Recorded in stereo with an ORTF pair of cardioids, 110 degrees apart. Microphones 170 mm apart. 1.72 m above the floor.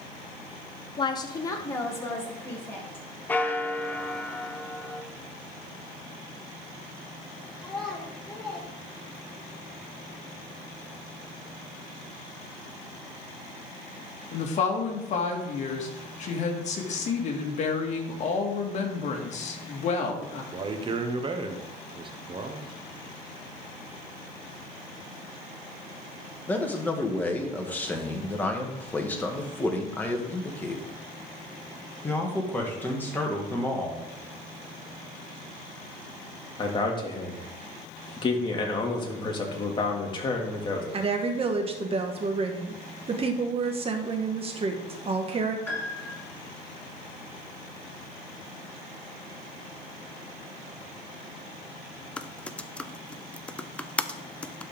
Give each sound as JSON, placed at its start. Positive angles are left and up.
{"t": 1.0, "sound": "a woman speaking", "azimuth_deg": 30, "distance_m": 0.9}
{"t": 3.3, "sound": "a bell", "azimuth_deg": 10, "distance_m": 0.8}
{"t": 7.6, "sound": "a child speaking", "azimuth_deg": 5, "distance_m": 4.0}
{"t": 14.3, "sound": "a woman speaking", "azimuth_deg": 45, "distance_m": 2.0}
{"t": 20.5, "sound": "a man speaking", "azimuth_deg": -30, "distance_m": 1.2}
{"t": 26.5, "sound": "a man speaking", "azimuth_deg": 10, "distance_m": 1.7}
{"t": 32.0, "sound": "a man speaking", "azimuth_deg": 10, "distance_m": 1.9}
{"t": 36.6, "sound": "a man speaking", "azimuth_deg": 30, "distance_m": 2.0}
{"t": 40.9, "sound": "a woman speaking", "azimuth_deg": -35, "distance_m": 1.5}
{"t": 45.7, "sound": "a piano", "azimuth_deg": 15, "distance_m": 4.5}
{"t": 52.2, "sound": "typing on a keyboard", "azimuth_deg": 10, "distance_m": 0.5}